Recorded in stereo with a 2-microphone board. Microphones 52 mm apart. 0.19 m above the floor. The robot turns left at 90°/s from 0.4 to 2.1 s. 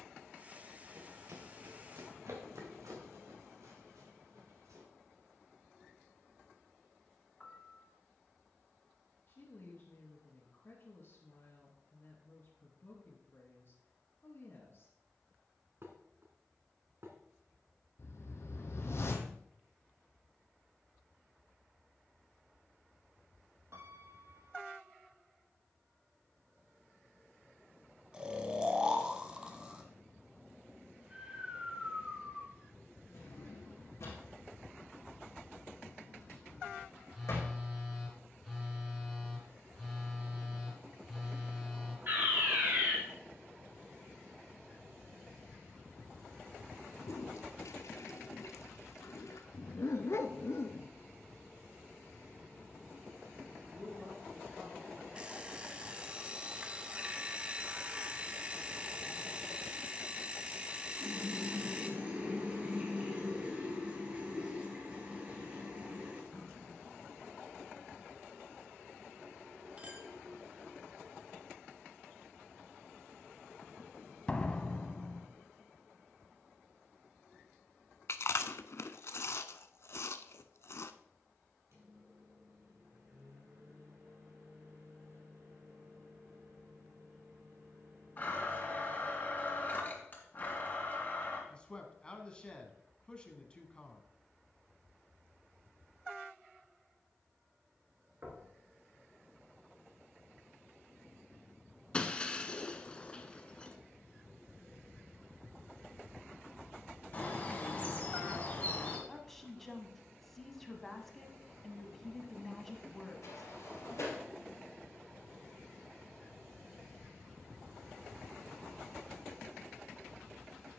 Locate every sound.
0.9 s running footsteps: 50° right (ahead or behind), 1.8 m; by 4.8 s 90° right, 5 m
7.4 s a piano: 15° left (ahead or behind), 1.4 m
9.3 s a woman speaking: 45° left (ahead or behind), 2.5 m
15.8 s dishes clattering: 55° right (ahead or behind), 1.4 m
18.0 s a whoosh: 55° left (ahead or behind), 1.4 m
23.7 s a piano: 60° right (ahead or behind), 1.5 m
28.1 s snoring: 20° right (ahead or behind), 1.1 m
33.1 s a drawer: 60° left (ahead or behind), 3.5 m
37.1 s a phone buzzing: 5° right (ahead or behind), 2.5 m
42.1 s a fire alarm: 40° right (ahead or behind), 4.5 m
47.0 s a toilet flushing: 80° left, 0.7 m
49.5 s a dog barking: 60° left (ahead or behind), 0.7 m
53.4 s a man speaking: 30° right (ahead or behind), 4 m
55.1 s an alarm clock: 20° right (ahead or behind), 0.8 m
60.9 s a running tap: 25° right (ahead or behind), 2.5 m
66.3 s a running tap: 25° right (ahead or behind), 1.8 m
69.8 s a clink: 25° right (ahead or behind), 1.6 m
74.3 s a door slam: 20° left (ahead or behind), 0.7 m
78.1 s chewing: 60° left (ahead or behind), 0.5 m
81.7 s a microwave: 75° right (ahead or behind), 4.5 m
88.2 s a blender: 35° left (ahead or behind), 2.5 m
91.5 s a man speaking: 20° left (ahead or behind), 1.4 m
98.2 s knocking: 50° right (ahead or behind), 2 m
101.9 s breaking glass: 20° left (ahead or behind), 0.8 m
107.1 s a bird: 30° left (ahead or behind), 1.8 m
109.1 s a woman speaking: 5° left (ahead or behind), 1.1 m
113.2 s a sliding door: 70° left (ahead or behind), 3.5 m